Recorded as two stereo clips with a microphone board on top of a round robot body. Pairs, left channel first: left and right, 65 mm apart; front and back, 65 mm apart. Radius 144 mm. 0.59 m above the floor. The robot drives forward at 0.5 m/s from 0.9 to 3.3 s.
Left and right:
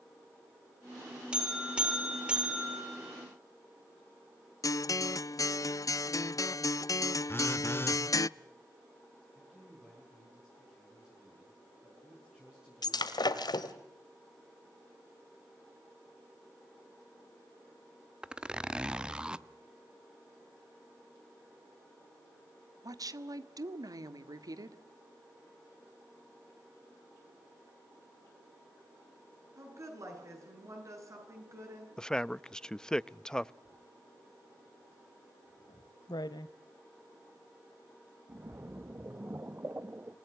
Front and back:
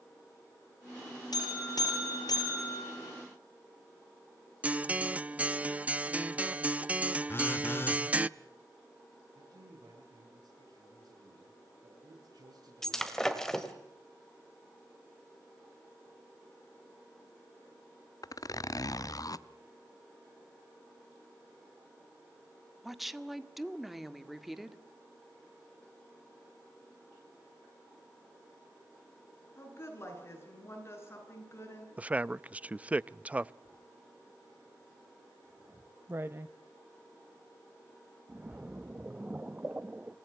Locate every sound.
1.3 s a buzzer: 15° right, 9.5 m; by 3.1 s 20° right, 8.5 m
4.6 s a guitar: 115° left, 0.6 m
7.3 s a phone buzzing: 45° left, 1.2 m
9.3 s a man speaking: 170° right, 8 m
12.8 s breaking glass: 85° left, 1.7 m
18.2 s a zipper: 15° right, 1.0 m
22.8 s a woman speaking: 90° right, 1.8 m
29.6 s a woman speaking: 50° right, 9.5 m
32.0 s a man speaking: 150° left, 0.5 m
33.6 s writing: 120° left, 0.5 m
38.3 s a splash: 125° right, 1.0 m